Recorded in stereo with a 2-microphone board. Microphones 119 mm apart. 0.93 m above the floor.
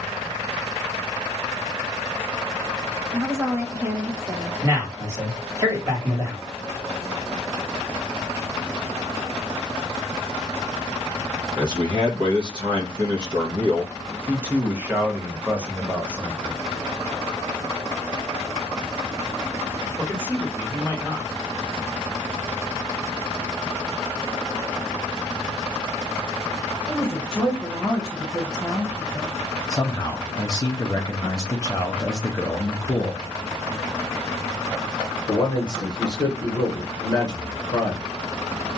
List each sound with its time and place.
3.1 s a woman speaking: 20° right (ahead or behind), 0.8 m
4.6 s a man speaking: 25° right (ahead or behind), 1.4 m
11.6 s a man speaking: 40° right (ahead or behind), 0.8 m
14.3 s a man speaking: 15° right (ahead or behind), 0.7 m
20.0 s a man speaking: 15° right (ahead or behind), 1.4 m
26.9 s a woman speaking: 5° right (ahead or behind), 1.5 m
29.7 s a man speaking: 30° left (ahead or behind), 0.5 m
35.3 s a man speaking: 35° left (ahead or behind), 1.1 m